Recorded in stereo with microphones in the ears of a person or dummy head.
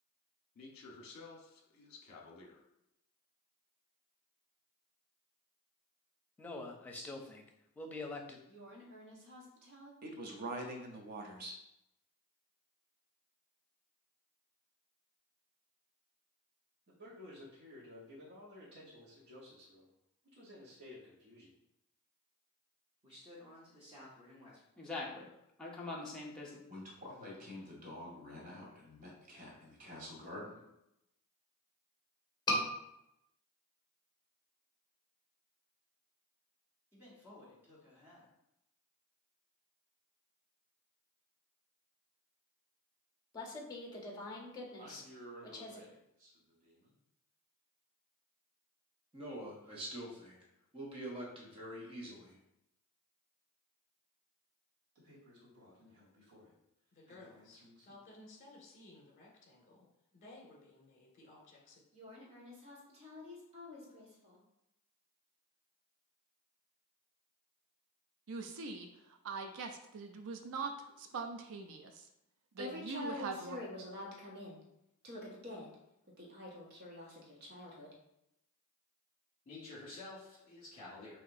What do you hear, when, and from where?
0.6 s a man speaking: 60° left (ahead or behind), 1.0 m
6.4 s a man speaking: 10° left (ahead or behind), 0.6 m
8.5 s a woman speaking: 65° right (ahead or behind), 1.3 m
10.0 s a man speaking: 50° right (ahead or behind), 0.6 m
16.9 s a man speaking: 55° right (ahead or behind), 1.2 m
23.0 s a man speaking: 25° right (ahead or behind), 0.7 m
24.8 s a woman speaking: 5° left (ahead or behind), 1.0 m
26.7 s a man speaking: 45° right (ahead or behind), 1.9 m
32.5 s a scream: 20° left (ahead or behind), 1.6 m
36.9 s a man speaking: 10° right (ahead or behind), 2 m
43.3 s a woman speaking: 20° left (ahead or behind), 1.2 m
44.8 s a man speaking: 45° right (ahead or behind), 0.9 m
49.1 s a man speaking: 30° right (ahead or behind), 1.4 m
55.0 s a man speaking: 70° right (ahead or behind), 2 m
56.9 s a woman speaking: 45° left (ahead or behind), 1.9 m
61.9 s a woman speaking: 35° right (ahead or behind), 1.8 m
68.3 s a woman speaking: 70° right (ahead or behind), 0.5 m
72.6 s a woman speaking: 55° right (ahead or behind), 1.4 m
79.5 s a man speaking: 35° left (ahead or behind), 2 m